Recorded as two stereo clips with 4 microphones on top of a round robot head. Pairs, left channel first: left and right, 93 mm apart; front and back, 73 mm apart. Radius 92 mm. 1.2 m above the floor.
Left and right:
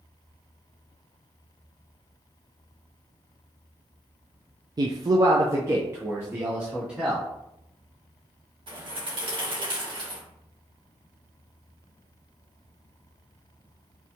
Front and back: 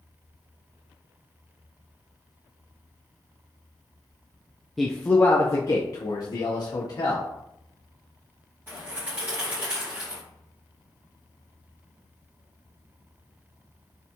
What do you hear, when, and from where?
4.8 s a man speaking: 90° right, 0.5 m; by 7.3 s 15° right, 1.4 m
8.7 s a bird: 115° right, 2.0 m